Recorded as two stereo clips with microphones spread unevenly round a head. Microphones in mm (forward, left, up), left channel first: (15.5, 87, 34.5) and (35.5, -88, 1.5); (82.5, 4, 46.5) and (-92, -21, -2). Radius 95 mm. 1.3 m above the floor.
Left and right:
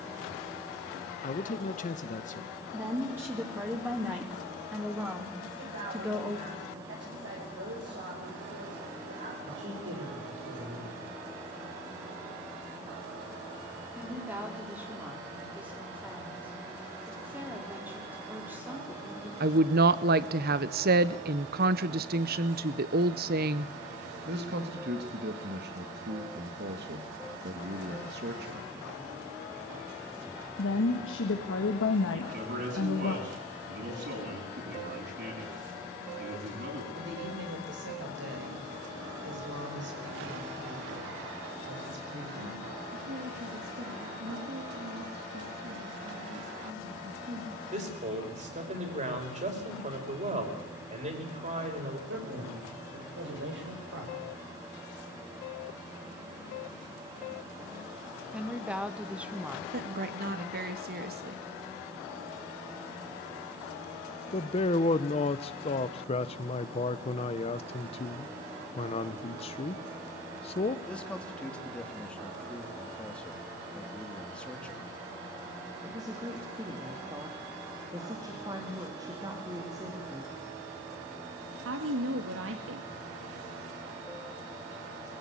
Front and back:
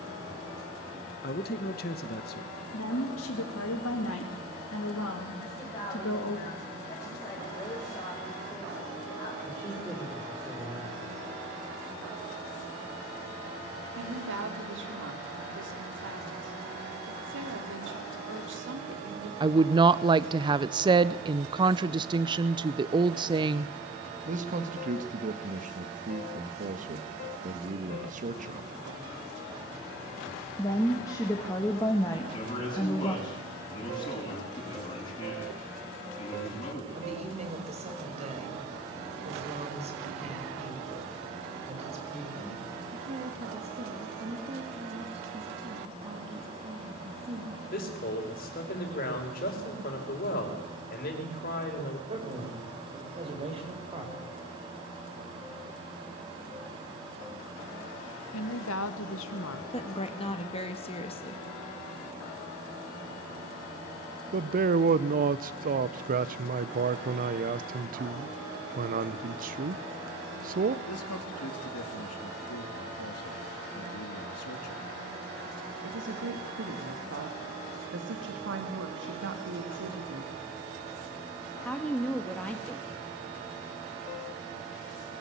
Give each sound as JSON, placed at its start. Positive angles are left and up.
{"t": 1.2, "sound": "a man speaking", "azimuth_deg": 50, "distance_m": 1.1}
{"t": 2.7, "sound": "a woman speaking", "azimuth_deg": -5, "distance_m": 3.0}
{"t": 5.4, "sound": "a woman speaking", "azimuth_deg": -60, "distance_m": 6.0}
{"t": 9.5, "sound": "a man speaking", "azimuth_deg": -80, "distance_m": 5.5}
{"t": 13.9, "sound": "a woman speaking", "azimuth_deg": -165, "distance_m": 3.5}
{"t": 19.4, "sound": "a woman speaking", "azimuth_deg": -115, "distance_m": 0.7}
{"t": 24.3, "sound": "a man speaking", "azimuth_deg": -125, "distance_m": 1.5}
{"t": 30.6, "sound": "a woman speaking", "azimuth_deg": 80, "distance_m": 1.9}
{"t": 32.1, "sound": "a man speaking", "azimuth_deg": -55, "distance_m": 9.5}
{"t": 36.9, "sound": "a woman speaking", "azimuth_deg": -115, "distance_m": 5.5}
{"t": 42.9, "sound": "a woman speaking", "azimuth_deg": -120, "distance_m": 3.0}
{"t": 47.7, "sound": "a man speaking", "azimuth_deg": -35, "distance_m": 5.5}
{"t": 52.1, "sound": "a man speaking", "azimuth_deg": -110, "distance_m": 6.5}
{"t": 58.3, "sound": "a woman speaking", "azimuth_deg": -5, "distance_m": 1.4}
{"t": 59.7, "sound": "a woman speaking", "azimuth_deg": -55, "distance_m": 2.0}
{"t": 64.3, "sound": "a man speaking", "azimuth_deg": 160, "distance_m": 0.9}
{"t": 70.9, "sound": "a man speaking", "azimuth_deg": 10, "distance_m": 2.5}
{"t": 75.8, "sound": "a woman speaking", "azimuth_deg": -155, "distance_m": 2.0}
{"t": 81.7, "sound": "a woman speaking", "azimuth_deg": -75, "distance_m": 1.6}